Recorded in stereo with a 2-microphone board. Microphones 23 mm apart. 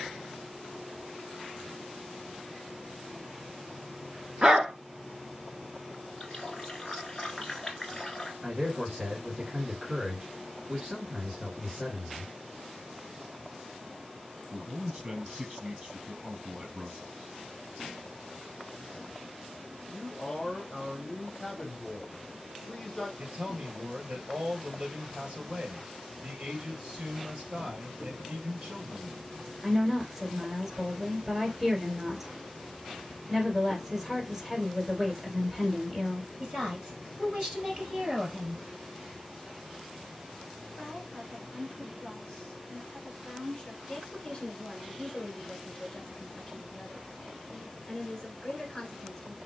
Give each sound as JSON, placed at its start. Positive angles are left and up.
{"t": 4.4, "sound": "a dog barking", "side_deg": -35, "distance_m": 0.7}
{"t": 6.2, "sound": "a running tap", "side_deg": 10, "distance_m": 1.0}
{"t": 8.4, "sound": "a man speaking", "side_deg": -25, "distance_m": 1.9}
{"t": 14.5, "sound": "a man speaking", "side_deg": -25, "distance_m": 2.5}
{"t": 19.9, "sound": "a man speaking", "side_deg": 25, "distance_m": 1.2}
{"t": 23.2, "sound": "a man speaking", "side_deg": -55, "distance_m": 1.8}
{"t": 29.6, "sound": "a woman speaking", "side_deg": -15, "distance_m": 1.5}
{"t": 36.4, "sound": "a woman speaking", "side_deg": -40, "distance_m": 2.5}
{"t": 40.8, "sound": "a woman speaking", "side_deg": 20, "distance_m": 1.4}
{"t": 43.9, "sound": "a woman speaking", "side_deg": 20, "distance_m": 1.3}